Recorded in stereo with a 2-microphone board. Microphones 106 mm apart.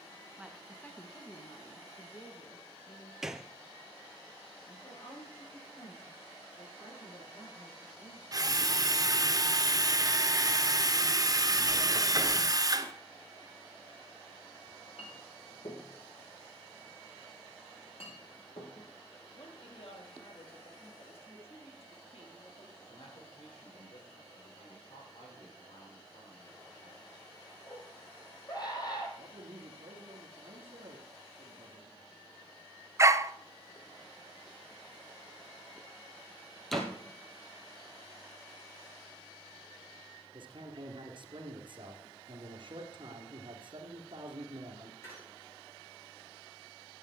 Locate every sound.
0.4 s a woman speaking: 15° right (ahead or behind), 1.1 m; by 3.1 s 70° left (ahead or behind), 3 m
3.2 s a gunshot: 5° right (ahead or behind), 0.6 m
4.7 s a woman speaking: 75° left (ahead or behind), 8.5 m
8.3 s a drill: 35° right (ahead or behind), 1.2 m
14.7 s a clink: 70° left (ahead or behind), 2.5 m
19.3 s a woman speaking: 65° left (ahead or behind), 3.5 m
22.8 s a man speaking: 70° left (ahead or behind), 8 m
27.7 s a scream: 40° left (ahead or behind), 4 m
29.2 s a man speaking: 45° right (ahead or behind), 2.5 m
33.0 s a dog barking: 30° right (ahead or behind), 0.5 m
36.7 s a door slam: centre (ahead or behind), 2.5 m
40.3 s a man speaking: 50° right (ahead or behind), 2.5 m
45.0 s a squeak: 30° left (ahead or behind), 8 m